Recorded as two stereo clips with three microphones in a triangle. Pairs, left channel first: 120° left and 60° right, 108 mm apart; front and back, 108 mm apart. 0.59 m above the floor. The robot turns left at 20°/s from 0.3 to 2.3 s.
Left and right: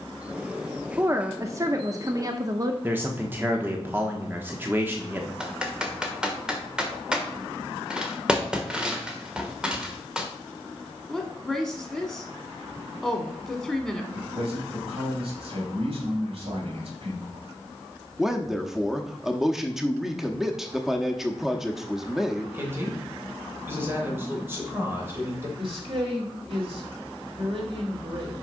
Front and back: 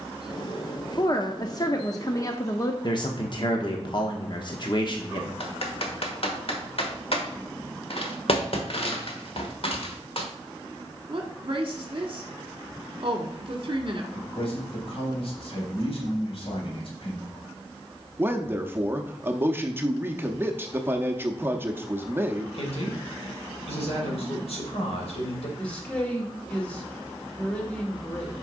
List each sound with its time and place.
1.0 s a woman speaking: 5° right, 0.7 m; by 2.7 s 35° right, 0.7 m
2.8 s a man speaking: 5° left, 1.0 m
5.4 s typing on a keyboard: 20° left, 1.3 m
11.1 s a woman speaking: 145° right, 1.2 m
14.1 s a man speaking: 30° right, 3 m
18.2 s a man speaking: 140° right, 0.8 m
22.5 s a woman speaking: 10° left, 3 m
25.6 s a man speaking: 80° right, 2.5 m